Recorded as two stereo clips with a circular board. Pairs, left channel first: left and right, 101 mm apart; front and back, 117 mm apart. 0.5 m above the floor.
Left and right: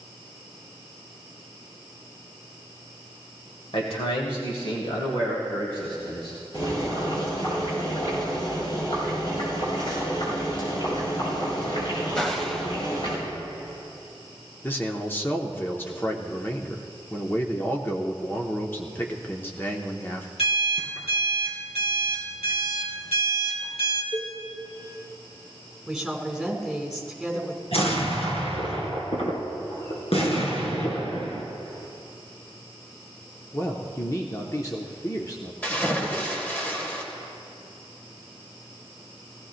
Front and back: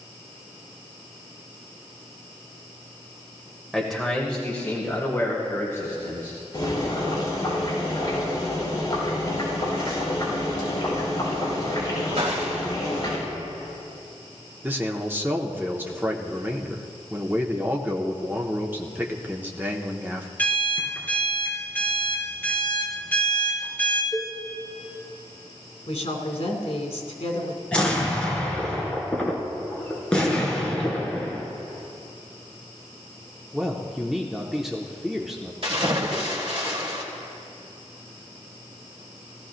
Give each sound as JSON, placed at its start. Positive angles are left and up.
{"t": 3.7, "sound": "a man speaking", "azimuth_deg": 90, "distance_m": 1.7}
{"t": 6.5, "sound": "boiling", "azimuth_deg": 55, "distance_m": 5.5}
{"t": 12.2, "sound": "a gunshot", "azimuth_deg": 170, "distance_m": 1.8}
{"t": 14.6, "sound": "a man speaking", "azimuth_deg": 130, "distance_m": 0.9}
{"t": 20.4, "sound": "an alarm clock", "azimuth_deg": 75, "distance_m": 3.0}
{"t": 24.1, "sound": "a cowbell", "azimuth_deg": 85, "distance_m": 2.0}
{"t": 25.9, "sound": "a woman speaking", "azimuth_deg": 0, "distance_m": 2.5}
{"t": 27.7, "sound": "an explosion", "azimuth_deg": 80, "distance_m": 2.5}
{"t": 33.5, "sound": "a man speaking", "azimuth_deg": 95, "distance_m": 1.0}
{"t": 35.6, "sound": "a splash", "azimuth_deg": 160, "distance_m": 2.5}